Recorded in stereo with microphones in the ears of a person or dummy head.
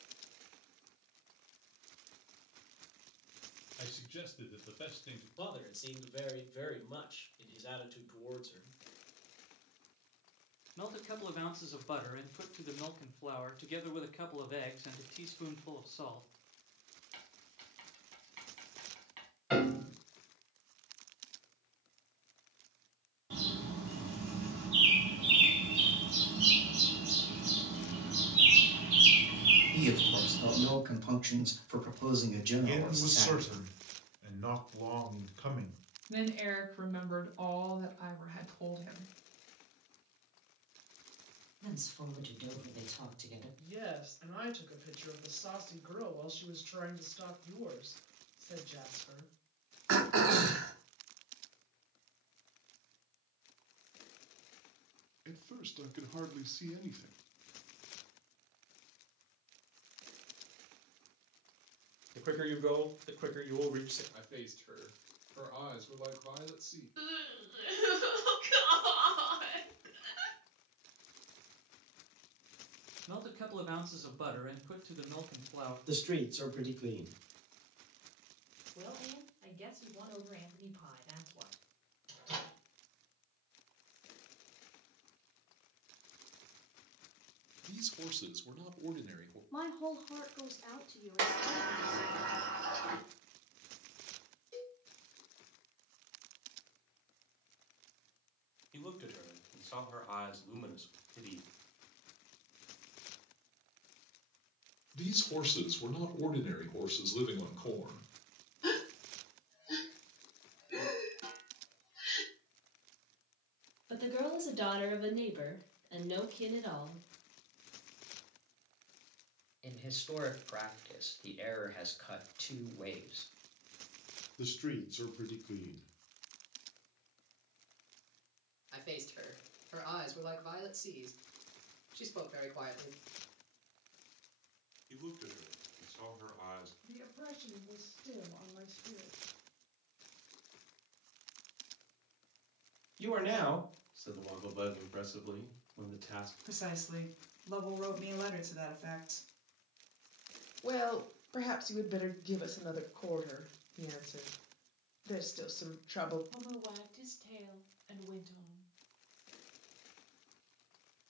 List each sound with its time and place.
3.8 s a man speaking: 35° left (ahead or behind), 0.8 m
5.4 s a man speaking: 20° left (ahead or behind), 1.1 m
10.8 s a man speaking: 40° left (ahead or behind), 0.6 m
17.1 s writing: 35° right (ahead or behind), 1.5 m
19.5 s a piano: 5° left (ahead or behind), 1.0 m
23.3 s a bird: 50° right (ahead or behind), 1.7 m
29.7 s a man speaking: 55° right (ahead or behind), 1.7 m
32.6 s a man speaking: 65° right (ahead or behind), 1.0 m
36.1 s a woman speaking: 35° right (ahead or behind), 1.8 m
41.6 s a woman speaking: 65° right (ahead or behind), 1.7 m
43.6 s a woman speaking: 65° right (ahead or behind), 1.9 m
49.9 s throat clearing: 70° right (ahead or behind), 0.8 m
55.2 s a man speaking: 40° right (ahead or behind), 0.7 m
62.1 s a man speaking: 50° right (ahead or behind), 0.8 m
64.1 s a man speaking: 60° right (ahead or behind), 1.5 m
67.0 s crying: 40° right (ahead or behind), 2 m
73.1 s a man speaking: 80° right, 0.6 m
75.9 s a man speaking: 60° right (ahead or behind), 1.8 m
78.8 s a woman speaking: 45° right (ahead or behind), 1.5 m
82.1 s a microwave: 30° right (ahead or behind), 1.2 m
87.6 s a man speaking: 40° right (ahead or behind), 0.6 m
89.5 s a woman speaking: 5° left (ahead or behind), 0.7 m
91.2 s a sliding door: 50° right (ahead or behind), 0.7 m
94.5 s a cowbell: 15° right (ahead or behind), 1.2 m
98.7 s a man speaking: 5° left (ahead or behind), 1.0 m
104.9 s a man speaking: 30° left (ahead or behind), 1.0 m
108.6 s a gasp: 25° left (ahead or behind), 1.0 m
111.2 s a snare drum: 45° right (ahead or behind), 2.5 m
113.9 s a woman speaking: 40° right (ahead or behind), 2 m
119.6 s a man speaking: 5° left (ahead or behind), 1.0 m
124.4 s a man speaking: 50° left (ahead or behind), 0.6 m
128.7 s a man speaking: 85° right, 1.4 m
134.9 s a man speaking: 55° right (ahead or behind), 2 m
136.8 s a woman speaking: 35° right (ahead or behind), 1.6 m
143.0 s a man speaking: 60° right (ahead or behind), 1.7 m
146.4 s a woman speaking: 85° right, 1.7 m
150.6 s a woman speaking: 25° left (ahead or behind), 0.5 m
156.3 s a woman speaking: 45° right (ahead or behind), 2 m